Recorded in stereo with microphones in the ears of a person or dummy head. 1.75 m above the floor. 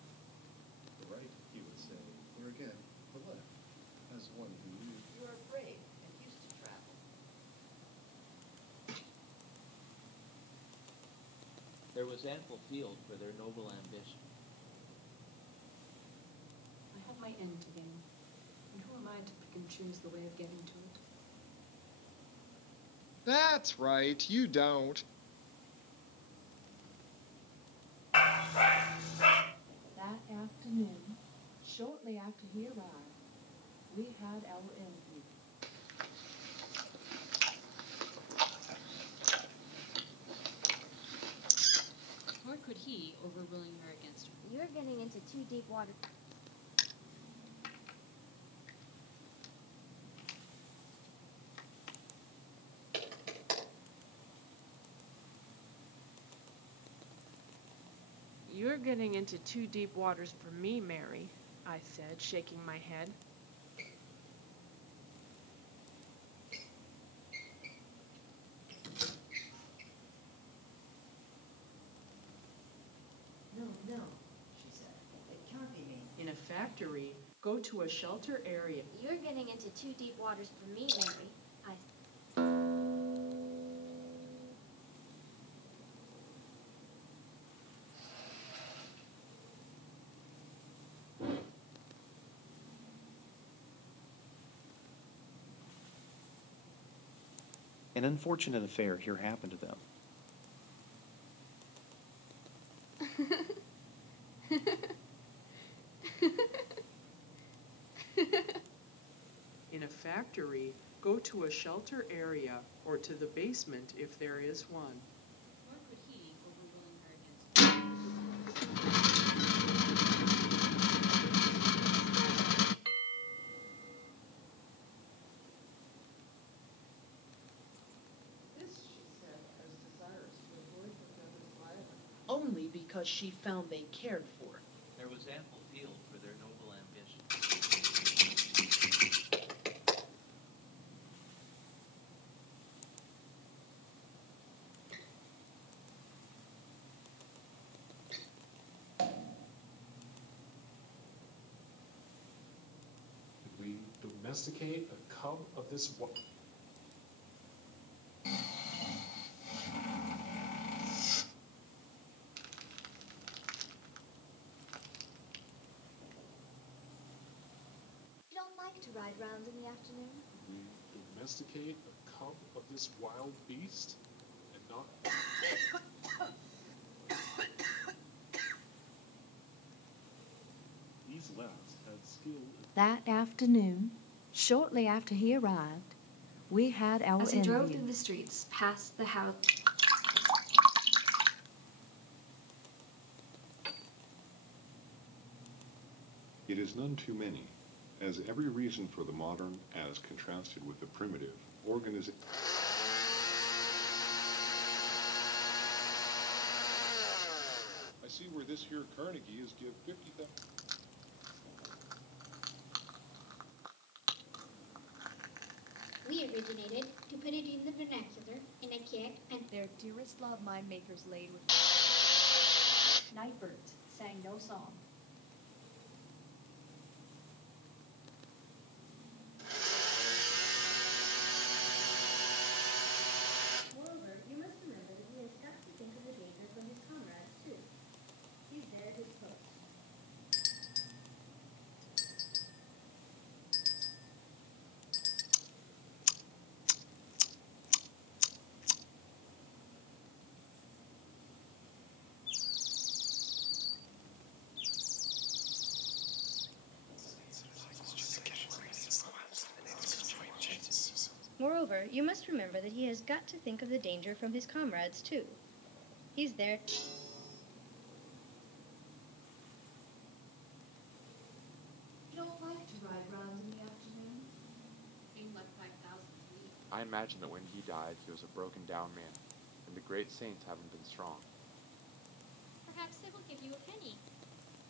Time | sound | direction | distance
1.0 | a man speaking | 30° right (ahead or behind) | 3.5 m
5.1 | a man speaking | 35° right (ahead or behind) | 6 m
8.9 | a splash | 65° right (ahead or behind) | 2.5 m
11.9 | a man speaking | 30° left (ahead or behind) | 1.1 m
16.9 | a woman speaking | 75° right (ahead or behind) | 6 m
23.3 | a woman speaking | 60° left (ahead or behind) | 0.6 m
28.1 | a dog barking | 35° left (ahead or behind) | 4.5 m
30.0 | a woman speaking | 15° right (ahead or behind) | 3.5 m
35.6 | chewing | 70° right (ahead or behind) | 1.4 m
42.4 | a woman speaking | 60° left (ahead or behind) | 2 m
44.4 | a woman speaking | 60° left (ahead or behind) | 0.6 m
46.0 | a crack | 55° left (ahead or behind) | 1.8 m
52.9 | a clap | 50° right (ahead or behind) | 7 m
58.5 | a woman speaking | 55° right (ahead or behind) | 0.7 m
63.8 | a squeak | 50° right (ahead or behind) | 8 m
68.8 | a door slam | 45° right (ahead or behind) | 8.5 m
73.5 | a man speaking | 60° right (ahead or behind) | 8 m
76.2 | a woman speaking | 75° right (ahead or behind) | 3 m
78.9 | a woman speaking | 80° right | 2.0 m
80.9 | dripping | 5° left (ahead or behind) | 5.5 m
82.4 | a guitar | 70° right (ahead or behind) | 0.6 m
87.9 | a sliding door | 35° right (ahead or behind) | 9.5 m
91.2 | a thud | 30° right (ahead or behind) | 5.5 m
98.0 | a man speaking | 35° left (ahead or behind) | 0.7 m
103.0 | a giggle | 20° left (ahead or behind) | 1.2 m
109.7 | a woman speaking | 65° left (ahead or behind) | 1.2 m
115.6 | a woman speaking | 50° right (ahead or behind) | 7.5 m
117.5 | a rattle | 60° left (ahead or behind) | 0.6 m
122.8 | a bell | 25° right (ahead or behind) | 2.5 m
128.5 | a woman speaking | 25° right (ahead or behind) | 5.5 m
132.3 | a woman speaking | centre (ahead or behind) | 2.5 m
135.0 | a man speaking | 5° right (ahead or behind) | 4.5 m
137.3 | scissors | 55° left (ahead or behind) | 3 m
139.3 | a clap | centre (ahead or behind) | 4 m
144.9 | a squeak | 35° right (ahead or behind) | 7 m
149.0 | a pop | 65° right (ahead or behind) | 0.6 m
153.4 | a man speaking | 25° right (ahead or behind) | 6 m
156.2 | a clink | 65° right (ahead or behind) | 2.5 m
158.2 | snoring | 45° left (ahead or behind) | 3 m
162.4 | crumpling | 55° right (ahead or behind) | 1.2 m
168.3 | a woman speaking | 20° left (ahead or behind) | 3 m
170.3 | a man speaking | 30° left (ahead or behind) | 1.9 m
175.0 | a cough | 65° right (ahead or behind) | 1.9 m
181.1 | a man speaking | 30° left (ahead or behind) | 1.0 m
182.8 | a woman speaking | 45° left (ahead or behind) | 0.5 m
187.2 | a woman speaking | 80° right | 2 m
189.4 | dripping | 30° right (ahead or behind) | 0.5 m
193.7 | a piano | 15° right (ahead or behind) | 2 m
196.5 | a man speaking | 40° right (ahead or behind) | 1.3 m
202.2 | a blender | 20° left (ahead or behind) | 0.5 m
208.0 | a man speaking | 40° right (ahead or behind) | 1.2 m
210.4 | crushing | 25° right (ahead or behind) | 1.0 m
216.0 | a woman speaking | 50° left (ahead or behind) | 4 m
219.5 | a woman speaking | 50° right (ahead or behind) | 1.5 m
221.5 | hammering | 25° left (ahead or behind) | 0.9 m
223.1 | a woman speaking | 5° left (ahead or behind) | 4.5 m
229.4 | a blender | 70° right (ahead or behind) | 6.5 m
233.7 | a woman speaking | 55° right (ahead or behind) | 8 m
240.3 | a bell | 55° left (ahead or behind) | 3 m
245.3 | ticking | 40° left (ahead or behind) | 0.7 m
252.3 | a bird | 75° left (ahead or behind) | 1.7 m
257.0 | whispering | 45° left (ahead or behind) | 0.6 m
261.4 | a woman speaking | 45° right (ahead or behind) | 1.0 m
266.7 | a chime | 35° right (ahead or behind) | 3 m
272.1 | a woman speaking | 50° right (ahead or behind) | 7.5 m
275.1 | a woman speaking | 35° right (ahead or behind) | 9.5 m
276.7 | a man speaking | 20° right (ahead or behind) | 0.9 m
282.7 | a woman speaking | 35° left (ahead or behind) | 2.5 m